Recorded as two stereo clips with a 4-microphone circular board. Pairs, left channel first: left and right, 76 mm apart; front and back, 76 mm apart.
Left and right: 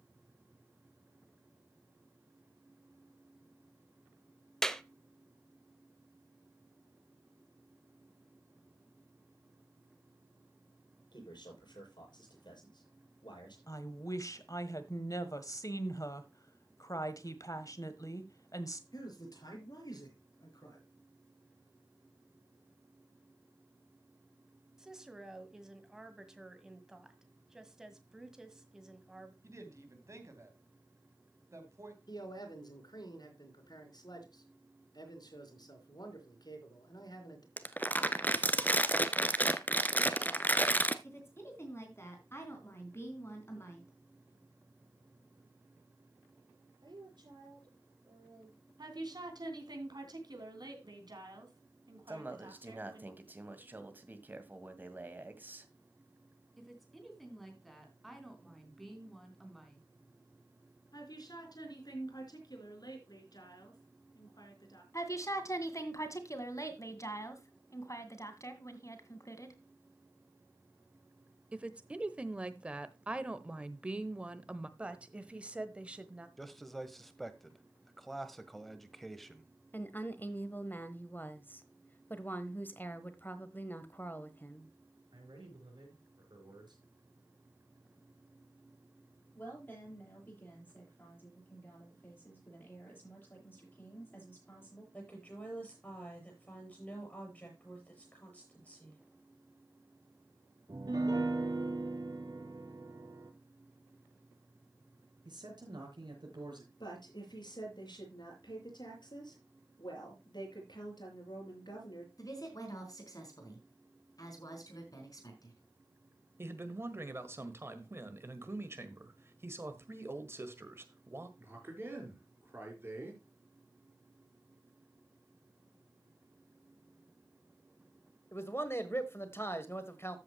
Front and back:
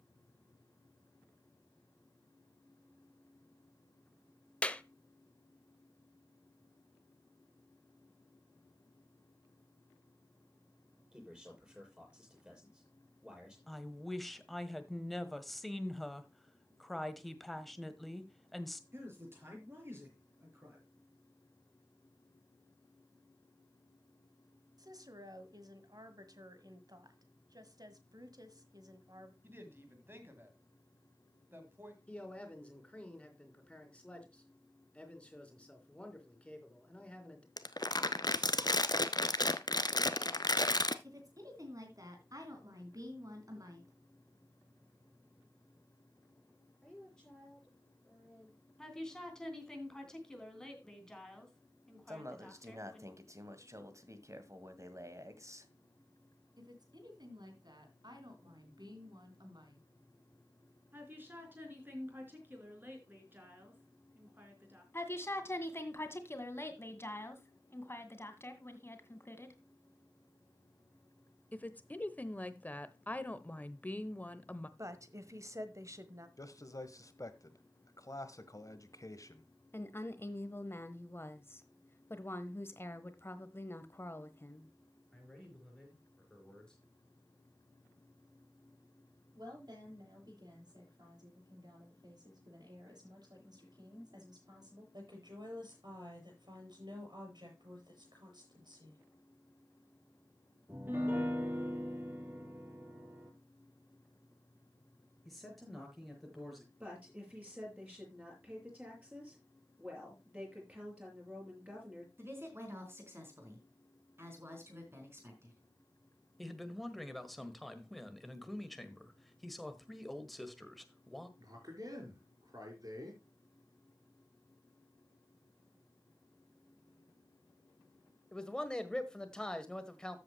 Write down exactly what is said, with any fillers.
Keepers shall prefer foxes to pheasants. Wires. I wish I had never seen her, cried he passionately, and... Here is the tide rising, I cried. Cicero is an arbiter in thought, just as Brutus is an arbiter. He didn't even think of that. The point... P O Evans and Crean have been preparing sledges. Evans shows himself wonderfully capable, and I haven't... If it's anything like that, I don't mind being one a mite. Are you a child? Or... Have you shot anything particular lately, Giles? Some mothers do not think it too much trouble to be careful where they lay eggs. If it's anything like that, I don't mind being one a mite. Have you shot anything particular lately, Giles? Inquired the doctor. Have you shot anything particular lately, Giles? Inquired the doctor when he had concluded. If it's anything like that, I don't mind being one a mite. But if he said they should not... Just as I suspected, a classical education. An unamiable man he was, but one whose heir would probably not quarrel with him. I'm ready, beloved, for her words. Well then, now begin, said Phronsie, looking down at the faces with an air as much like Mister King's as was possible. Like a joyless eye that finds no object worth its constancy. He set to knocking at the doors. But if he said they should not pay the taxes, well, they could count on the Roman governor. The visit went off successfully, as was to have been expected. He had been wandering about some time when, in a gloomy chamber, he saw three old sisters walk. Knock again, cried they. It was the one they had ripped from the ties north of Cal...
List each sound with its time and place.
4.6 s a clap: 25° left, 0.6 m
11.1 s a man speaking: 105° left, 7 m
13.7 s a woman speaking: 85° left, 1.3 m
18.9 s a man speaking: 125° left, 5.5 m
24.8 s a woman speaking: 170° right, 1.8 m
29.4 s a woman speaking: 125° right, 2.5 m
32.1 s a man speaking: 75° left, 3.5 m
37.6 s crumpling: 25° left, 0.7 m
41.0 s a woman speaking: 145° left, 3 m
46.8 s a woman speaking: 85° right, 6 m
48.8 s a woman speaking: 80° right, 3.5 m
52.1 s a man speaking: 145° right, 1.9 m
56.6 s a woman speaking: straight behind, 3.5 m
60.9 s a woman speaking: 115° left, 4.5 m
64.9 s a woman speaking: 50° left, 2 m
71.5 s a woman speaking: 35° right, 0.9 m
74.8 s a woman speaking: 155° right, 1.3 m
76.4 s a man speaking: 5° left, 1.3 m
79.7 s a woman speaking: 40° left, 1.3 m
85.1 s a man speaking: 80° right, 6 m
89.3 s a woman speaking: 150° left, 7.5 m
94.9 s a woman speaking: 160° left, 7 m
100.7 s a piano: 120° right, 1.7 m
105.2 s a man speaking: 90° right, 6 m
106.8 s a woman speaking: 105° left, 6 m
112.2 s a woman speaking: 125° left, 4.5 m
116.4 s a man speaking: 90° right, 1.5 m
121.4 s a man speaking: 145° right, 4.5 m
128.3 s a man speaking: 70° left, 1.6 m